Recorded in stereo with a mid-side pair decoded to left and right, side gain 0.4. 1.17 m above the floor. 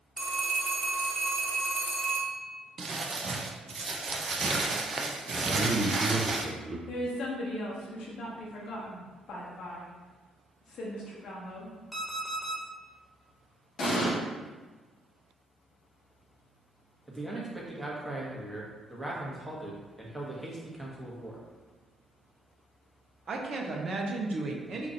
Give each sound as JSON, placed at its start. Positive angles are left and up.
{"t": 0.2, "sound": "a phone ringing", "azimuth_deg": -10, "distance_m": 1.6}
{"t": 2.8, "sound": "crumpling", "azimuth_deg": -45, "distance_m": 0.5}
{"t": 5.5, "sound": "a man speaking", "azimuth_deg": -35, "distance_m": 0.7}
{"t": 6.9, "sound": "a woman speaking", "azimuth_deg": 70, "distance_m": 0.9}
{"t": 11.9, "sound": "an alarm clock", "azimuth_deg": 0, "distance_m": 1.5}
{"t": 13.8, "sound": "an explosion", "azimuth_deg": 60, "distance_m": 1.1}
{"t": 17.1, "sound": "a man speaking", "azimuth_deg": -15, "distance_m": 1.2}
{"t": 23.3, "sound": "a woman speaking", "azimuth_deg": -50, "distance_m": 0.7}